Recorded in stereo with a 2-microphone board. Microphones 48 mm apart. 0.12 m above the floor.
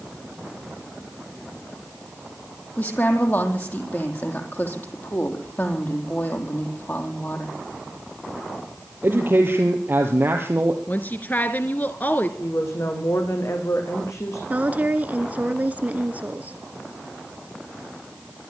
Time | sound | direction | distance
2.8 | a woman speaking | 40° left (ahead or behind) | 4.5 m
9.0 | a man speaking | 45° right (ahead or behind) | 2.5 m
10.9 | a woman speaking | 40° left (ahead or behind) | 1.4 m
12.4 | a woman speaking | 80° left | 6.5 m
14.5 | a woman speaking | 35° right (ahead or behind) | 1.3 m